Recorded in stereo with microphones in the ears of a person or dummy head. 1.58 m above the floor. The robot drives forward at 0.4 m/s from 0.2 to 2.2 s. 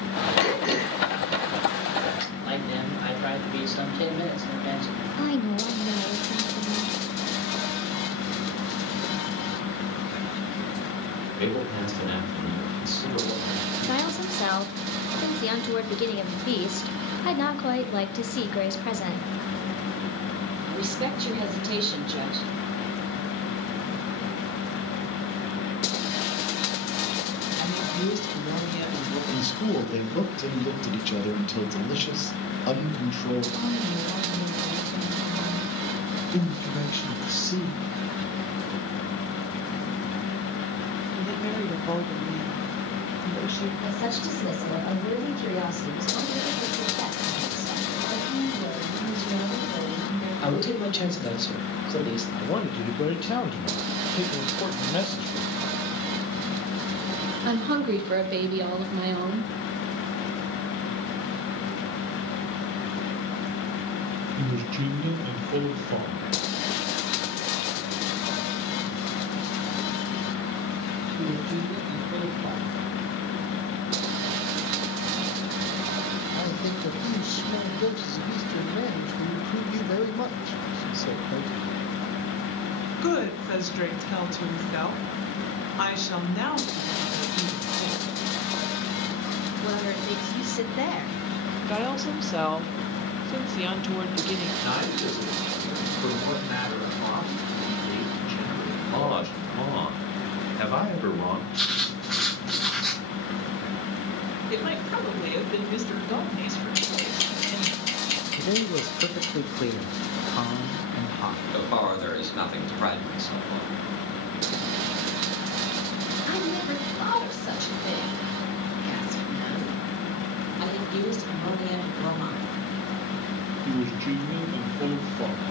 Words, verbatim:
Like them, I tried to be some ten minutes in advance. I know, I know, it's not so much. Abel passed an afternoon of considerable energy. Giles himself, since the untoward beginning of the feast, had not quite liked to see Grace present. I respect your hesitation, Judge. Used Feronia and Brooke in school, they looked and looked at each other until delicious, uncontrolled in the direction of the sea. He had married a vulgar man, and though she had such dismissal of unworthy curiosity was unable to effect on himself. I will take my chance of that, sir. So at least I wanted you to go to town tomorrow. Take an important message from you. I'm hungry for a baby all of my own. He was genial and full of fun. He was genial and full of fun. I think that these small doses of Eastern manners will improve you very much, she said playfully. Good, says Drakestail to himself. I shall now What on earth makes you sit there? Giles himself, since the untoward beginning. Nine visitors. For what matter of obstinacy, degenerate, lodge, maw? Have I ever wronged? It might probably have been Mister Gaultney's first place. Today was perfectly clear, calm, and hot. So far, there is nothing to pride myself on. I've never thought of such a thing. I have used ammonia and bromide. He was genial and full of fun.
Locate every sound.
0.4 s throat clearing: 55° left (ahead or behind), 2.5 m; by 2.2 s 50° left (ahead or behind), 3 m
2.4 s a man speaking: 70° left (ahead or behind), 4.5 m
5.2 s a woman speaking: 45° left (ahead or behind), 0.8 m
11.4 s a man speaking: 90° left, 5 m
13.9 s a woman speaking: 55° left (ahead or behind), 0.7 m
20.7 s a woman speaking: 25° right (ahead or behind), 1.4 m
27.6 s a woman speaking: 55° left (ahead or behind), 2.5 m
29.3 s a man speaking: 40° left (ahead or behind), 1.7 m
33.5 s a woman speaking: 40° left (ahead or behind), 2.5 m
36.3 s a man speaking: 15° left (ahead or behind), 1.8 m
41.2 s a woman speaking: 15° left (ahead or behind), 1.0 m
43.8 s a woman speaking: 85° left, 3 m
48.1 s a woman speaking: 35° left (ahead or behind), 3 m
50.4 s a man speaking: 30° left (ahead or behind), 3 m
52.3 s a man speaking: 20° left (ahead or behind), 0.7 m
57.5 s a woman speaking: 50° right (ahead or behind), 1.2 m
64.4 s a man speaking: 85° right, 1.8 m
71.2 s a man speaking: 30° right (ahead or behind), 1.7 m
76.3 s a man speaking: 75° left (ahead or behind), 0.8 m
83.0 s a woman speaking: 75° left (ahead or behind), 1.6 m
89.6 s a woman speaking: 60° left (ahead or behind), 0.8 m
91.7 s a woman speaking: centre (ahead or behind), 0.8 m
94.6 s a man speaking: 70° left (ahead or behind), 4 m
98.9 s a man speaking: 70° left (ahead or behind), 1.3 m
101.5 s writing: centre (ahead or behind), 1.8 m
104.5 s a woman speaking: 45° left (ahead or behind), 1.5 m
106.8 s ticking: 75° left (ahead or behind), 1.9 m
108.4 s a man speaking: 70° left (ahead or behind), 0.6 m
111.5 s a man speaking: 75° left (ahead or behind), 2.5 m
116.3 s a woman speaking: 45° left (ahead or behind), 3 m
120.6 s a woman speaking: 80° left, 3 m
123.7 s a man speaking: 15° right (ahead or behind), 2.5 m